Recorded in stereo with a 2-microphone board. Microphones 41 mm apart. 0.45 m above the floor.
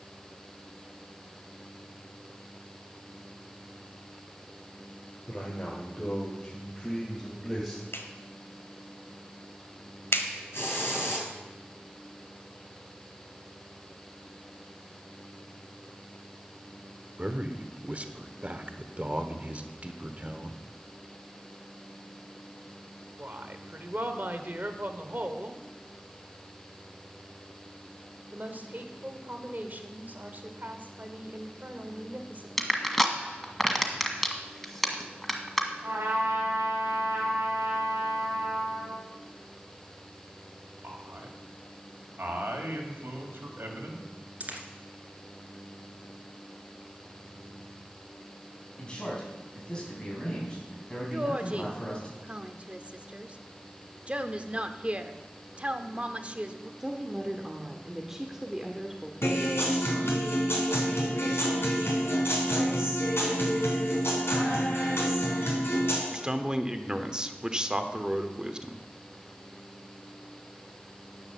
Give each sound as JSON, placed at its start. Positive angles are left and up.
{"t": 5.3, "sound": "a man speaking", "side_deg": 35, "distance_m": 1.8}
{"t": 7.9, "sound": "a clap", "side_deg": 70, "distance_m": 1.5}
{"t": 10.5, "sound": "a hiss", "side_deg": 70, "distance_m": 4.0}
{"t": 17.2, "sound": "a man speaking", "side_deg": -35, "distance_m": 1.1}
{"t": 23.2, "sound": "a woman speaking", "side_deg": -50, "distance_m": 1.2}
{"t": 28.3, "sound": "a woman speaking", "side_deg": -45, "distance_m": 1.6}
{"t": 32.6, "sound": "crushing", "side_deg": 5, "distance_m": 1.6}
{"t": 35.8, "sound": "a trumpet", "side_deg": -60, "distance_m": 4.0}
{"t": 40.8, "sound": "a man speaking", "side_deg": -60, "distance_m": 3.0}
{"t": 44.4, "sound": "a dropped coin", "side_deg": -40, "distance_m": 2.0}
{"t": 48.8, "sound": "a man speaking", "side_deg": 20, "distance_m": 4.0}
{"t": 51.1, "sound": "a woman speaking", "side_deg": -30, "distance_m": 0.8}
{"t": 56.8, "sound": "a woman speaking", "side_deg": -10, "distance_m": 1.0}
{"t": 59.2, "sound": "a guitar", "side_deg": 75, "distance_m": 4.5}
{"t": 66.1, "sound": "a man speaking", "side_deg": -20, "distance_m": 0.9}